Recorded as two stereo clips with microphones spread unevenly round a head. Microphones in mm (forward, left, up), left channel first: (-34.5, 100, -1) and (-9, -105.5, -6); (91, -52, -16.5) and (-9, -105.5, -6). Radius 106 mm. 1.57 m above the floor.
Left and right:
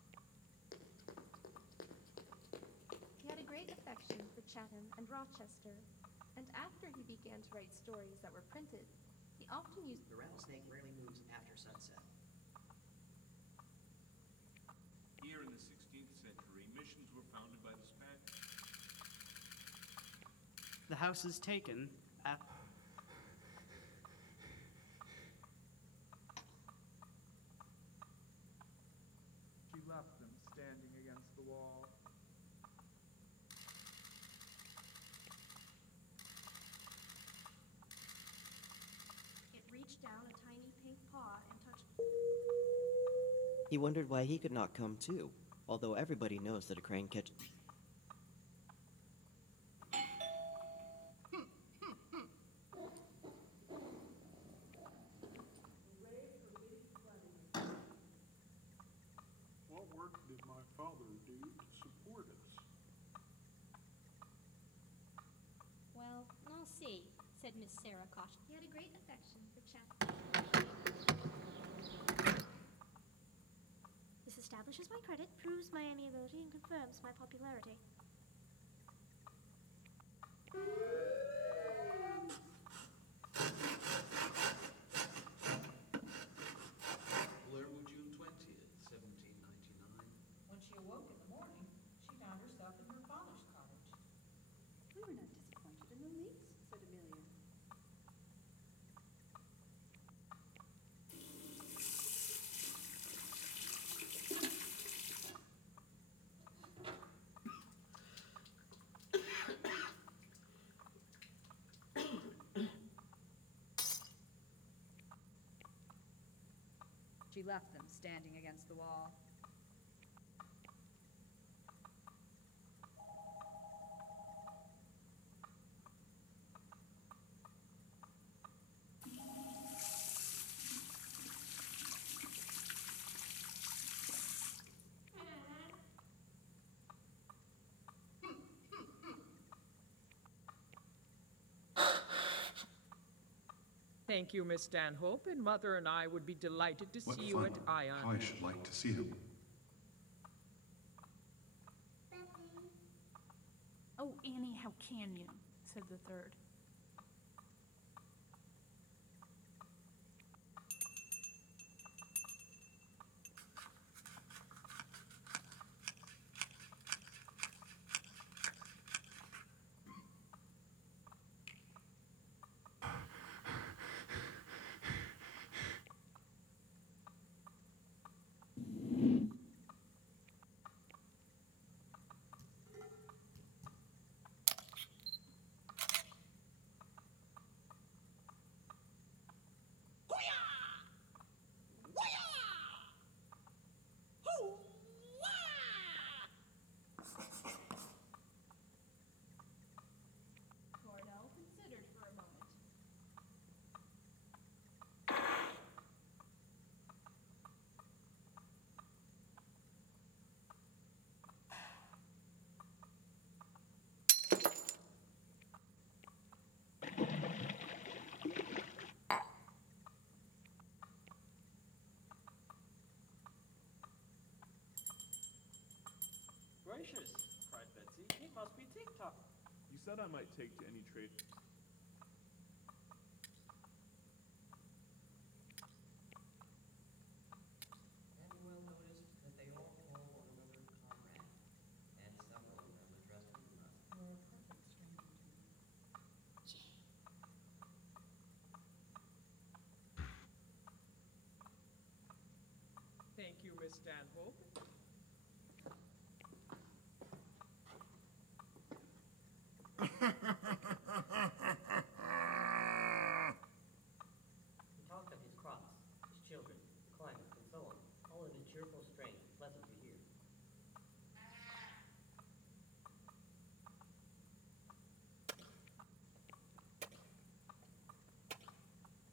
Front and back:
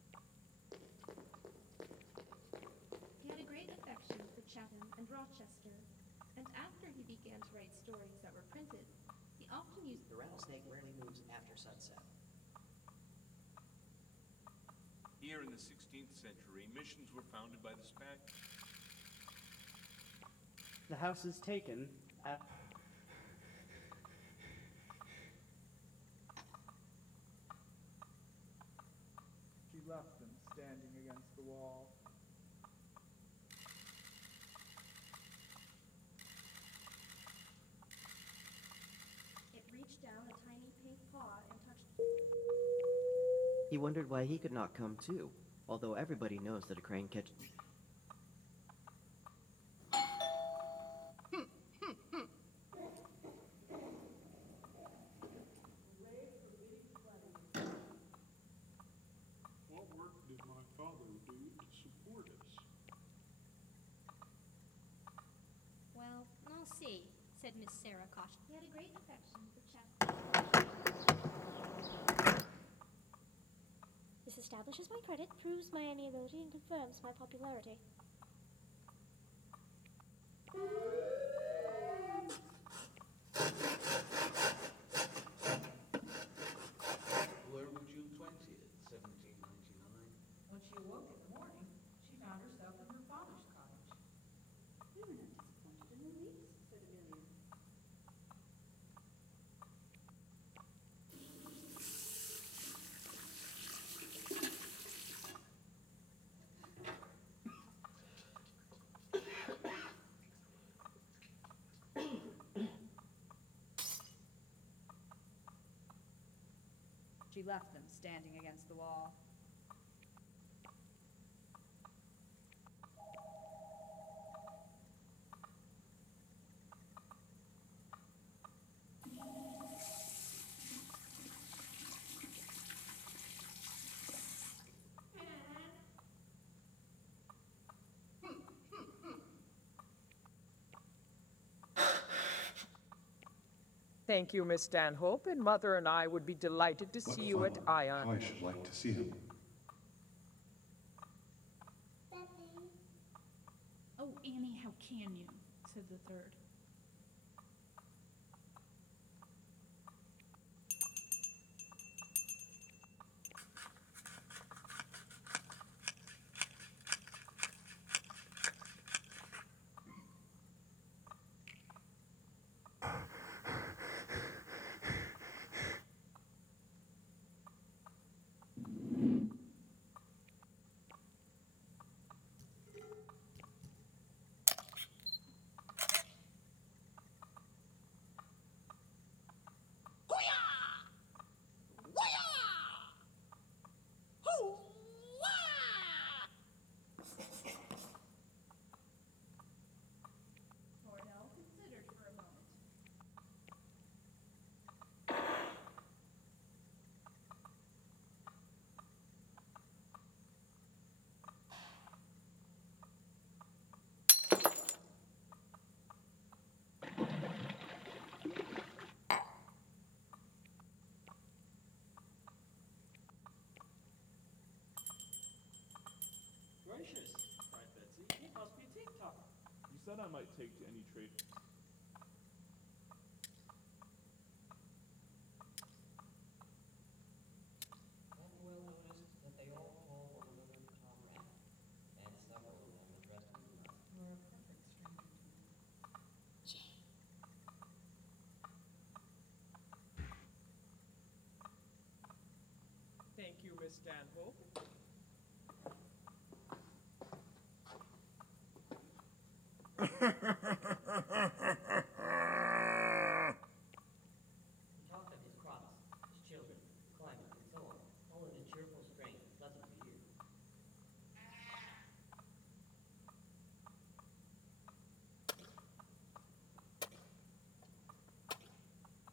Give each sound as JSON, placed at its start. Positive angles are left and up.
{"t": 0.7, "sound": "running footsteps", "azimuth_deg": 140, "distance_m": 5.0}
{"t": 3.2, "sound": "a woman speaking", "azimuth_deg": 175, "distance_m": 2.0}
{"t": 10.1, "sound": "a man speaking", "azimuth_deg": -125, "distance_m": 6.0}
{"t": 15.2, "sound": "a man speaking", "azimuth_deg": -65, "distance_m": 3.5}
{"t": 18.3, "sound": "a camera shutter", "azimuth_deg": 115, "distance_m": 6.0}
{"t": 20.9, "sound": "a man speaking", "azimuth_deg": 105, "distance_m": 1.1}
{"t": 22.5, "sound": "breathing", "azimuth_deg": -155, "distance_m": 5.5}
{"t": 26.4, "sound": "tapping", "azimuth_deg": 155, "distance_m": 2.5}
{"t": 29.7, "sound": "a woman speaking", "azimuth_deg": 120, "distance_m": 1.4}
{"t": 33.5, "sound": "a camera shutter", "azimuth_deg": 165, "distance_m": 8.5}
{"t": 39.5, "sound": "a woman speaking", "azimuth_deg": 75, "distance_m": 3.0}
{"t": 42.0, "sound": "an alarm", "azimuth_deg": 175, "distance_m": 3.5}
{"t": 43.7, "sound": "a man speaking", "azimuth_deg": 140, "distance_m": 0.6}
{"t": 47.4, "sound": "a clunk", "azimuth_deg": 100, "distance_m": 6.0}
{"t": 49.8, "sound": "a doorbell", "azimuth_deg": -25, "distance_m": 0.7}
{"t": 51.3, "sound": "laughter", "azimuth_deg": -70, "distance_m": 1.5}
{"t": 52.7, "sound": "a cat meowing", "azimuth_deg": -150, "distance_m": 6.5}
{"t": 55.8, "sound": "a woman speaking", "azimuth_deg": -145, "distance_m": 9.5}
{"t": 57.5, "sound": "a door slam", "azimuth_deg": 165, "distance_m": 7.5}
{"t": 59.7, "sound": "a man speaking", "azimuth_deg": -160, "distance_m": 3.5}
{"t": 65.9, "sound": "a woman speaking", "azimuth_deg": 30, "distance_m": 1.4}
{"t": 68.5, "sound": "a woman speaking", "azimuth_deg": 145, "distance_m": 3.0}
{"t": 70.0, "sound": "a bird", "azimuth_deg": -40, "distance_m": 1.0}
{"t": 74.3, "sound": "a woman speaking", "azimuth_deg": -110, "distance_m": 1.1}
{"t": 80.5, "sound": "a siren", "azimuth_deg": 145, "distance_m": 8.0}
{"t": 82.3, "sound": "sawing", "azimuth_deg": -100, "distance_m": 3.5}
{"t": 87.4, "sound": "a man speaking", "azimuth_deg": 120, "distance_m": 6.0}
{"t": 90.5, "sound": "a woman speaking", "azimuth_deg": 160, "distance_m": 9.0}
{"t": 95.0, "sound": "a woman speaking", "azimuth_deg": -175, "distance_m": 3.5}
{"t": 101.1, "sound": "a running tap", "azimuth_deg": 150, "distance_m": 3.5}
{"t": 104.3, "sound": "dishes clattering", "azimuth_deg": -150, "distance_m": 3.0}
{"t": 107.5, "sound": "a cough", "azimuth_deg": 125, "distance_m": 1.8}
{"t": 113.8, "sound": "breaking glass", "azimuth_deg": 165, "distance_m": 1.3}
{"t": 117.3, "sound": "a woman speaking", "azimuth_deg": 50, "distance_m": 1.1}
{"t": 122.8, "sound": "a phone ringing", "azimuth_deg": 115, "distance_m": 7.0}
{"t": 129.0, "sound": "a running tap", "azimuth_deg": 90, "distance_m": 1.6}
{"t": 135.1, "sound": "a squeak", "azimuth_deg": -150, "distance_m": 8.5}
{"t": 138.2, "sound": "laughter", "azimuth_deg": 125, "distance_m": 6.0}
{"t": 141.8, "sound": "breathing", "azimuth_deg": -150, "distance_m": 1.3}
{"t": 144.1, "sound": "a woman speaking", "azimuth_deg": -40, "distance_m": 0.5}
{"t": 147.1, "sound": "a man speaking", "azimuth_deg": 75, "distance_m": 3.5}
{"t": 152.1, "sound": "a child speaking", "azimuth_deg": -115, "distance_m": 3.5}
{"t": 154.0, "sound": "a woman speaking", "azimuth_deg": 175, "distance_m": 1.2}
{"t": 160.7, "sound": "a bell", "azimuth_deg": 10, "distance_m": 2.0}
{"t": 163.4, "sound": "scissors", "azimuth_deg": -80, "distance_m": 2.0}
{"t": 169.9, "sound": "a cough", "azimuth_deg": 115, "distance_m": 5.5}
{"t": 171.5, "sound": "a finger snap", "azimuth_deg": 160, "distance_m": 4.5}
{"t": 172.8, "sound": "breathing", "azimuth_deg": -85, "distance_m": 0.6}
{"t": 178.6, "sound": "a whoosh", "azimuth_deg": 140, "distance_m": 0.6}
{"t": 182.4, "sound": "dishes clattering", "azimuth_deg": -160, "distance_m": 9.5}
{"t": 184.5, "sound": "a camera shutter", "azimuth_deg": -80, "distance_m": 0.9}
{"t": 190.1, "sound": "a shout", "azimuth_deg": -20, "distance_m": 1.6}
{"t": 197.0, "sound": "writing", "azimuth_deg": -160, "distance_m": 5.5}
{"t": 200.8, "sound": "a woman speaking", "azimuth_deg": 160, "distance_m": 3.0}
{"t": 205.1, "sound": "a gunshot", "azimuth_deg": 95, "distance_m": 3.0}
{"t": 211.5, "sound": "a gunshot", "azimuth_deg": 170, "distance_m": 2.0}
{"t": 214.1, "sound": "breaking glass", "azimuth_deg": -90, "distance_m": 0.7}
{"t": 216.8, "sound": "a splash", "azimuth_deg": 130, "distance_m": 0.7}
{"t": 219.1, "sound": "tapping", "azimuth_deg": 15, "distance_m": 1.3}
{"t": 224.8, "sound": "a bell", "azimuth_deg": -160, "distance_m": 5.5}
{"t": 226.7, "sound": "a man speaking", "azimuth_deg": 180, "distance_m": 3.0}
{"t": 228.1, "sound": "a clap", "azimuth_deg": 40, "distance_m": 0.8}
{"t": 229.7, "sound": "a man speaking", "azimuth_deg": 145, "distance_m": 1.1}
{"t": 231.2, "sound": "scissors", "azimuth_deg": 0, "distance_m": 3.0}
{"t": 238.2, "sound": "a man speaking", "azimuth_deg": -125, "distance_m": 9.5}
{"t": 243.9, "sound": "a woman speaking", "azimuth_deg": -145, "distance_m": 6.0}
{"t": 246.4, "sound": "whispering", "azimuth_deg": -10, "distance_m": 5.0}
{"t": 250.0, "sound": "breathing", "azimuth_deg": 60, "distance_m": 0.6}
{"t": 253.2, "sound": "a woman speaking", "azimuth_deg": 50, "distance_m": 1.7}
{"t": 254.6, "sound": "footsteps", "azimuth_deg": -55, "distance_m": 3.5}
{"t": 259.8, "sound": "laughter", "azimuth_deg": -80, "distance_m": 0.6}
{"t": 264.8, "sound": "a man speaking", "azimuth_deg": 180, "distance_m": 7.5}
{"t": 271.1, "sound": "a cat meowing", "azimuth_deg": -155, "distance_m": 9.5}
{"t": 275.3, "sound": "hammering", "azimuth_deg": -20, "distance_m": 4.0}